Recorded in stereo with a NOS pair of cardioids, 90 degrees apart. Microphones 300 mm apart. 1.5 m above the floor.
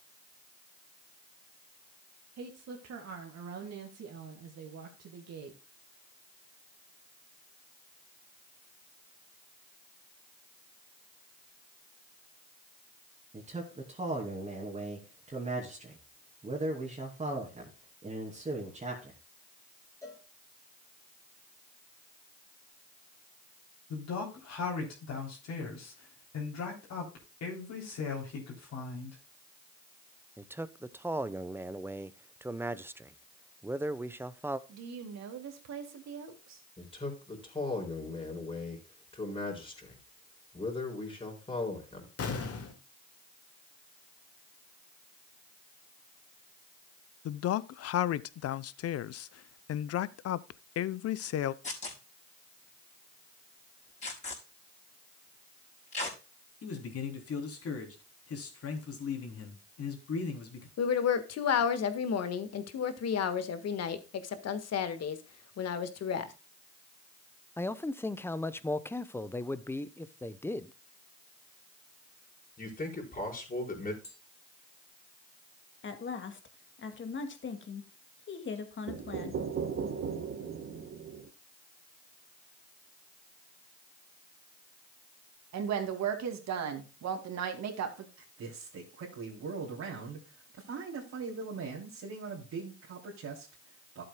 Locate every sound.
2.4 s a woman speaking: 60° right, 1.9 m
13.3 s a man speaking: 25° right, 2.5 m
20.0 s a cowbell: 10° left, 4 m
23.9 s a man speaking: 65° left, 3.5 m
30.4 s a man speaking: 10° right, 0.8 m
34.7 s a woman speaking: 70° right, 2.5 m
36.8 s a man speaking: 20° left, 5 m
42.2 s an explosion: 55° left, 2.0 m
47.2 s a man speaking: 60° left, 0.7 m
51.6 s tearing paper: 25° left, 5 m
56.6 s a man speaking: 55° left, 3.5 m
60.8 s a woman speaking: 60° left, 1.6 m
67.6 s a man speaking: 10° left, 0.8 m
72.6 s a man speaking: 30° left, 5 m
74.0 s tapping: 20° left, 5.5 m
75.8 s a woman speaking: 40° left, 2 m
78.9 s knocking: 50° right, 1.4 m
85.5 s a woman speaking: 70° right, 2.5 m
88.2 s a man speaking: 65° right, 3 m